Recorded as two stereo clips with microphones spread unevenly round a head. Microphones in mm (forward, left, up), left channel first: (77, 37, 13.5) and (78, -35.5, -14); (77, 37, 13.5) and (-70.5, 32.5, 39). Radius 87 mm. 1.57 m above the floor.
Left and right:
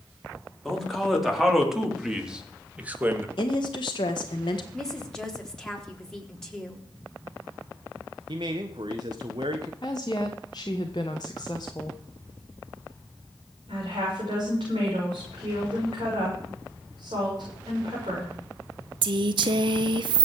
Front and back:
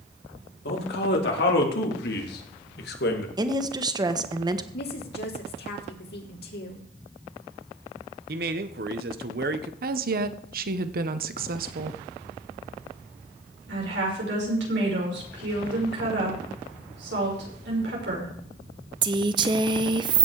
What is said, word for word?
Don't call it a hollow too, please, exclaimed in his distress and mental. Missus Joseph's taffy was eaten too. He made inquiries as to where he could. As yet, she had been unsuccessful. Add half a dozen tomatoes, peeled and cut up, salt and pepper. D J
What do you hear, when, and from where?
0.7 s a man speaking: 5° left, 4.5 m; by 3.3 s 30° right, 2 m
3.4 s a woman speaking: 120° left, 1.5 m
4.7 s a woman speaking: 10° left, 3.5 m
8.3 s a man speaking: 140° right, 1.2 m
9.8 s a woman speaking: 155° left, 1.3 m
13.7 s a woman speaking: 150° right, 6 m
19.0 s a woman speaking: 130° right, 0.6 m